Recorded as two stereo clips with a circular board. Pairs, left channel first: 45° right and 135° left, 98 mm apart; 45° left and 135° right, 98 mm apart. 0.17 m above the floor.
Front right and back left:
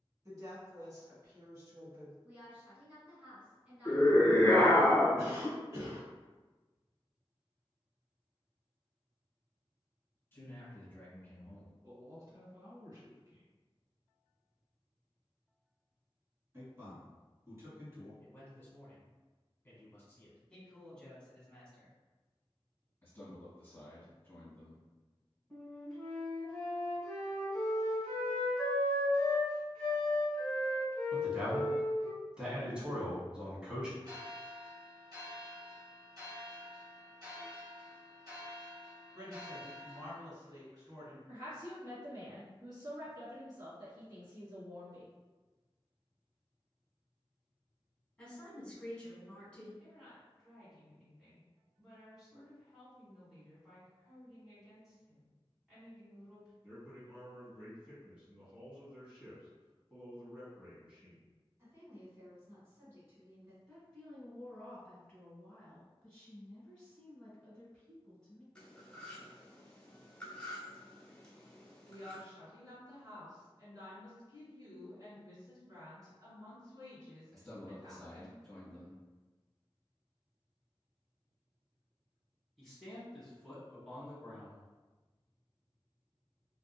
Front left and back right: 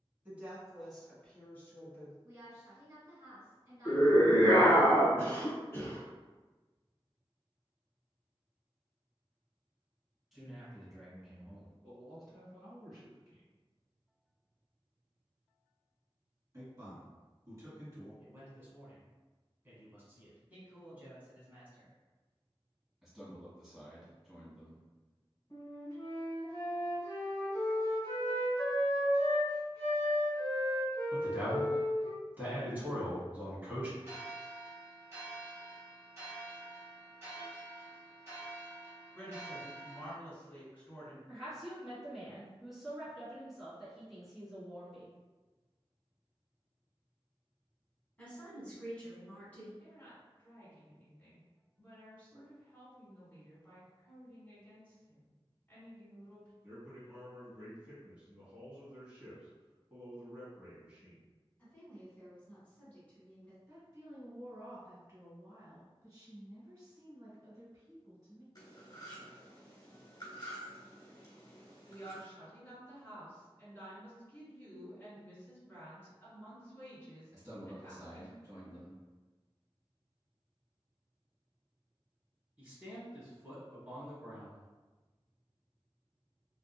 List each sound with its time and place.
0.2 s a woman speaking: 160° left, 1.4 m; by 2.1 s 85° left, 1.5 m
2.2 s a woman speaking: 160° right, 1.7 m
3.9 s a scream: 10° right, 1.2 m
5.2 s a cough: 95° left, 1.9 m
10.3 s a man speaking: 50° right, 1.1 m
11.8 s a man speaking: 135° left, 2.0 m
16.5 s a man speaking: 175° right, 1.9 m
18.2 s a man speaking: 90° right, 1.3 m
20.5 s a man speaking: 105° right, 1.3 m
23.0 s a man speaking: 55° right, 1.3 m
25.5 s a flute: 30° left, 1.5 m
31.1 s a man speaking: 165° right, 1.0 m
34.0 s a bell: 170° left, 1.6 m
39.1 s a woman speaking: 115° left, 1.9 m
41.3 s a woman speaking: 140° left, 1.8 m
48.2 s a woman speaking: 5° left, 1.3 m
49.8 s a woman speaking: 60° left, 1.6 m
56.6 s a man speaking: 175° right, 1.0 m
61.6 s a woman speaking: 105° left, 1.4 m
63.7 s a woman speaking: 115° right, 1.4 m
68.5 s cutlery clinking: 30° left, 1.1 m
71.9 s a woman speaking: 105° left, 1.9 m
77.3 s a man speaking: 125° right, 1.6 m
82.6 s a man speaking: 125° right, 1.0 m